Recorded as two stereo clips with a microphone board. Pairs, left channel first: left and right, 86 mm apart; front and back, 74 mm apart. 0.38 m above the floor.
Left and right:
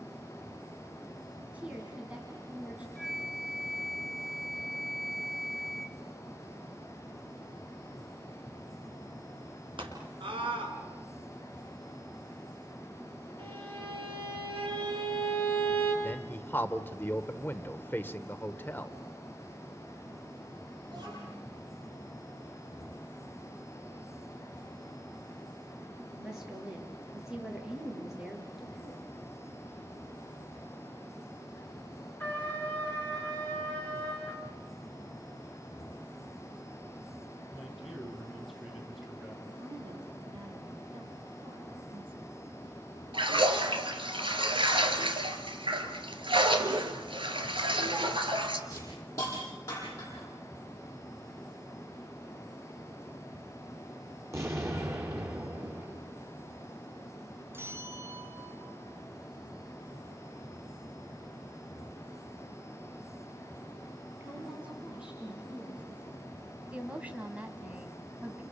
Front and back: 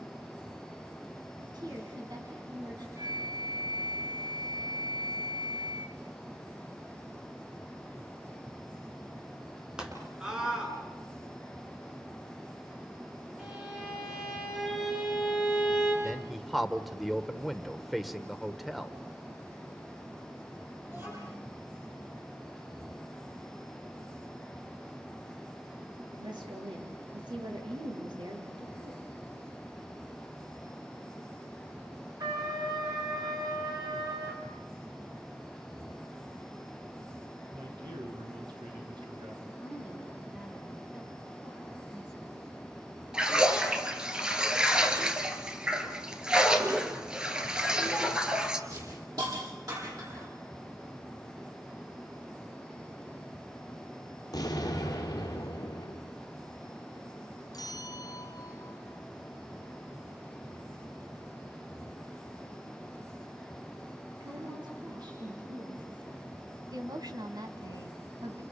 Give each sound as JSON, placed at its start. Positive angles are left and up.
{"t": 1.4, "sound": "a woman speaking", "azimuth_deg": -165, "distance_m": 3.5}
{"t": 3.0, "sound": "a flute", "azimuth_deg": 180, "distance_m": 0.6}
{"t": 9.8, "sound": "a scream", "azimuth_deg": -100, "distance_m": 6.0}
{"t": 13.4, "sound": "a violin", "azimuth_deg": -95, "distance_m": 7.0}
{"t": 16.0, "sound": "a man speaking", "azimuth_deg": 90, "distance_m": 1.3}
{"t": 20.9, "sound": "a child speaking", "azimuth_deg": -120, "distance_m": 8.0}
{"t": 26.1, "sound": "a woman speaking", "azimuth_deg": -175, "distance_m": 6.5}
{"t": 32.2, "sound": "a trumpet", "azimuth_deg": 155, "distance_m": 5.5}
{"t": 37.5, "sound": "a man speaking", "azimuth_deg": 180, "distance_m": 7.0}
{"t": 39.5, "sound": "a woman speaking", "azimuth_deg": -100, "distance_m": 7.5}
{"t": 43.1, "sound": "a splash", "azimuth_deg": -100, "distance_m": 2.5}
{"t": 48.7, "sound": "a hiss", "azimuth_deg": 145, "distance_m": 9.5}
{"t": 54.3, "sound": "an explosion", "azimuth_deg": -35, "distance_m": 4.5}
{"t": 57.5, "sound": "a bell", "azimuth_deg": -30, "distance_m": 1.6}
{"t": 64.2, "sound": "a woman speaking", "azimuth_deg": -165, "distance_m": 7.0}
{"t": 66.7, "sound": "a woman speaking", "azimuth_deg": -165, "distance_m": 2.0}